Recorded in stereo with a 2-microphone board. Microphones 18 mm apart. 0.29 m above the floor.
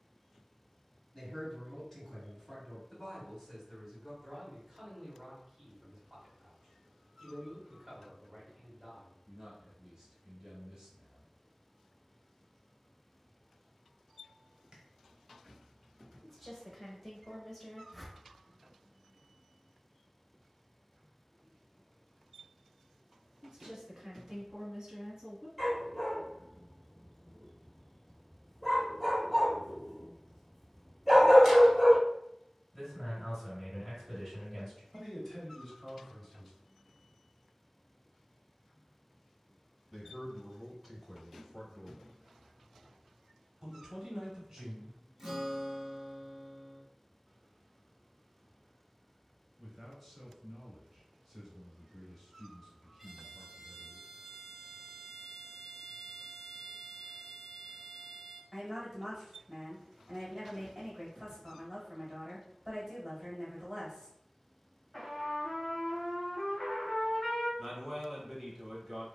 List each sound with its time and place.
1.1 s a man speaking: 30° left (ahead or behind), 1.8 m
2.9 s a woman speaking: 20° left (ahead or behind), 1.9 m
4.2 s a man speaking: 25° right (ahead or behind), 1.1 m
9.3 s a man speaking: 30° right (ahead or behind), 1.4 m
14.7 s tapping: 50° right (ahead or behind), 0.8 m
16.2 s a woman speaking: 10° left (ahead or behind), 0.9 m
17.9 s a whoosh: 5° left (ahead or behind), 0.6 m
23.4 s a woman speaking: 30° right (ahead or behind), 1.6 m
25.6 s a dog barking: centre (ahead or behind), 1.5 m
32.7 s a man speaking: centre (ahead or behind), 2.0 m
34.9 s a man speaking: 20° left (ahead or behind), 1.1 m
39.9 s a man speaking: 5° left (ahead or behind), 0.9 m
43.6 s a man speaking: 30° right (ahead or behind), 1.3 m
45.2 s a guitar: 15° right (ahead or behind), 1.0 m
49.6 s a man speaking: 10° left (ahead or behind), 1.1 m
53.0 s a violin: centre (ahead or behind), 0.7 m
58.5 s a woman speaking: 25° right (ahead or behind), 1.4 m
64.9 s a trumpet: 25° left (ahead or behind), 1.6 m
67.6 s a man speaking: 5° left (ahead or behind), 0.9 m